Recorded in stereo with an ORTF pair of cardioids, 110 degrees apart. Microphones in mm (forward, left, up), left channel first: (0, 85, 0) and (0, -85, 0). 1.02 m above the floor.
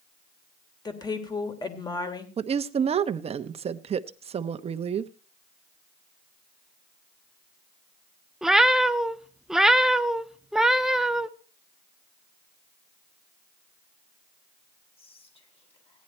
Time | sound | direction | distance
0.8 | a woman speaking | 25° left | 3 m
2.4 | a woman speaking | 35° right | 1.0 m
8.4 | a cat meowing | 5° right | 0.8 m
15.0 | whispering | 35° left | 8 m